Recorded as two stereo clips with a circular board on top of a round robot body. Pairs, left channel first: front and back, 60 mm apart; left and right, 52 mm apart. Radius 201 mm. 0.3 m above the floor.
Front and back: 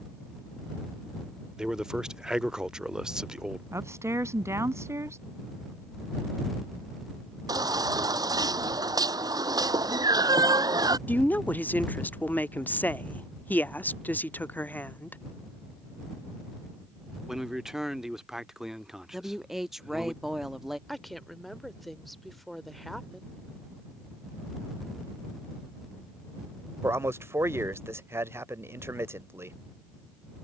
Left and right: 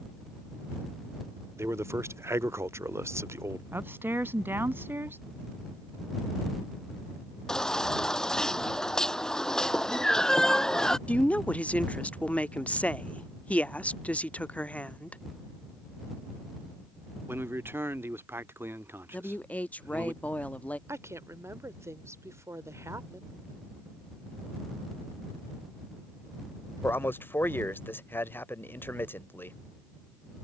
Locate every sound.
1.6 s a man speaking: 105° right
3.7 s a woman speaking: 140° right
7.5 s a baby crying: 170° left
11.1 s a woman speaking: 40° left
17.3 s a man speaking: 100° right
19.1 s a woman speaking: 100° left
20.9 s a woman speaking: 90° right
26.8 s a man speaking: 135° left